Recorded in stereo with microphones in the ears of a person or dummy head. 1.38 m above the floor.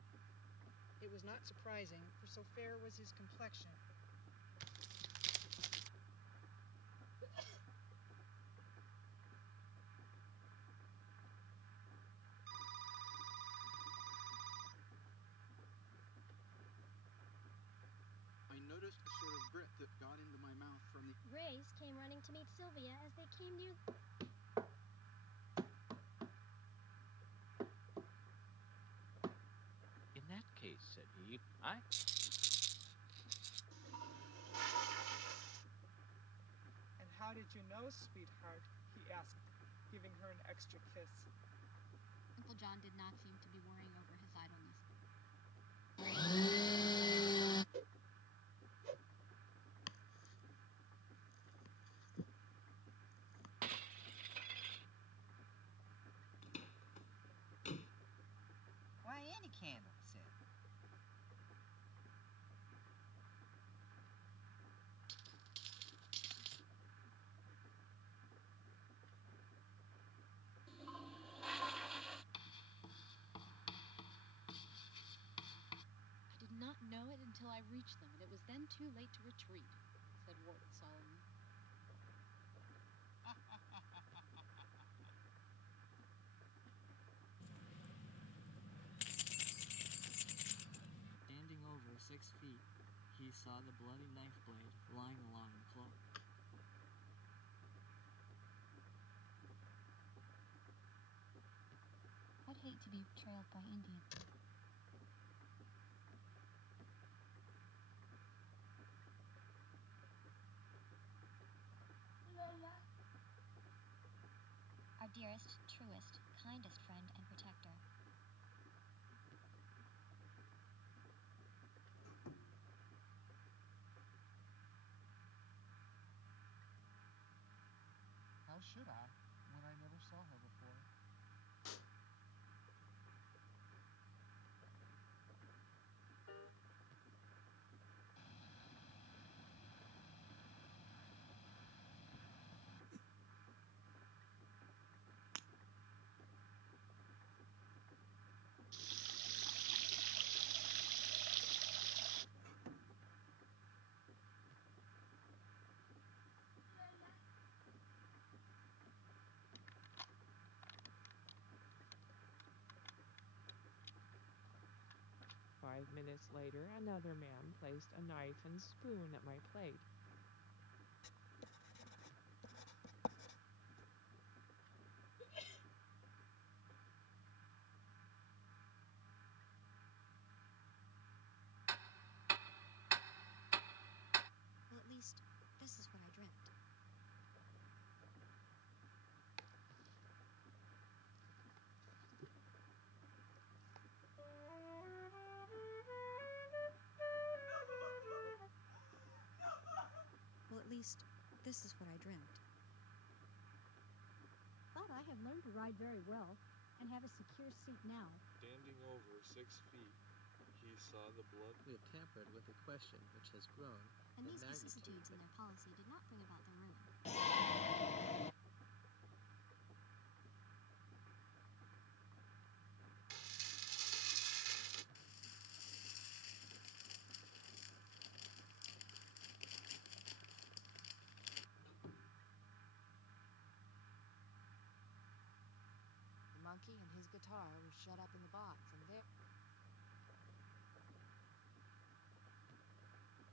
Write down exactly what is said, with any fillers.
It was not surprising, for so fair was his complexion. I noticed a sort of grit that got into my mouth from the... Grace came running to meet Sylvia as they came near... In that case, said he, I... And how did you know, sweetheart? He asked, giving her an extra kiss. Uncle John did not seem to be worrying over his idleness. Why, any candle, he said. I did not know it until I reached them, and it was then too late to retreat, said Wart solemnly. Standing over six feet, he saw the bloody knife blade lying along the cloak. I'd hate to be trailed by Indians. Lola. Our dearest, truest, kindest friend and protector. How should I, when I never saw her before? Five minutes later, another man placed a knife and spoon at my plate. Well, at least, this is what I dreamt. Well, at least, this is what I dreamt. But I have learned to ride very well, and have a secure seat now. Standing over six feet, he saw the blood. We have tampered with a question which has grown. And these vicissitudes in their policy did not bring about their ruin. The monkey and his guitar were shut up in the box, and there...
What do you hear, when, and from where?
1.0 s a woman speaking: 45° left (ahead or behind); by 3.8 s 55° left (ahead or behind)
4.6 s tearing paper: 45° right (ahead or behind)
7.2 s a sneeze: 75° right (ahead or behind)
12.5 s a phone ringing: 55° right (ahead or behind)
18.5 s a man speaking: 80° left
21.2 s a woman speaking: 20° left (ahead or behind)
23.9 s knocking: 15° right (ahead or behind)
30.1 s a man speaking: 5° left (ahead or behind)
31.9 s a rattle: 75° right (ahead or behind)
33.7 s a toilet flushing: 75° right (ahead or behind)
37.0 s a woman speaking: 20° right (ahead or behind)
42.4 s a woman speaking: 50° left (ahead or behind)
46.0 s a blender: 20° left (ahead or behind)
47.7 s a whoosh: 35° right (ahead or behind)
49.9 s chopping: 70° left (ahead or behind)
53.6 s breaking glass: 45° right (ahead or behind)
56.4 s a door slam: 35° left (ahead or behind)
59.0 s a man speaking: 5° left (ahead or behind)
65.1 s a dropped coin: 30° right (ahead or behind)
70.7 s a toilet flushing: centre (ahead or behind)
72.3 s writing: 30° left (ahead or behind)
76.3 s a woman speaking: 40° right (ahead or behind)
83.2 s laughter: 65° left (ahead or behind)
87.4 s keys jangling: 40° left (ahead or behind)
91.3 s a man speaking: 30° left (ahead or behind)
96.1 s a drawer: 85° left
102.5 s a woman speaking: 25° left (ahead or behind)
104.1 s a door slam: 75° left (ahead or behind)
112.3 s a child speaking: 20° left (ahead or behind)
115.0 s a woman speaking: 25° right (ahead or behind)
122.0 s a squeak: 85° left
128.5 s a man speaking: 60° right (ahead or behind)
131.7 s a pop: 65° left (ahead or behind)
136.3 s a piano: 75° left (ahead or behind)
138.2 s a hiss: 35° left (ahead or behind)
142.9 s a whoosh: 55° right (ahead or behind)
145.3 s breaking glass: 80° right
148.7 s a running tap: 45° right (ahead or behind)
152.3 s a squeak: 75° right (ahead or behind)
156.7 s a child speaking: 80° left
159.6 s crushing: 10° left (ahead or behind)
165.6 s a woman speaking: 55° left (ahead or behind)
171.0 s writing: 55° left (ahead or behind)
175.2 s a sneeze: 40° left (ahead or behind)
181.7 s ticking: 10° right (ahead or behind)
184.7 s a woman speaking: 85° left
189.4 s chopping: 85° right
194.2 s a flute: 10° left (ahead or behind)
197.5 s a scream: 80° left
200.5 s a woman speaking: 65° left (ahead or behind)
204.8 s a woman speaking: 80° left
208.4 s a man speaking: 40° right (ahead or behind)
211.7 s a man speaking: 25° right (ahead or behind)
214.2 s a woman speaking: 80° left
217.1 s a shout: 30° left (ahead or behind)
223.1 s dishes clattering: 70° right (ahead or behind)
224.9 s dishes clattering: 80° left
231.6 s a squeak: 70° left (ahead or behind)
236.3 s a woman speaking: 80° left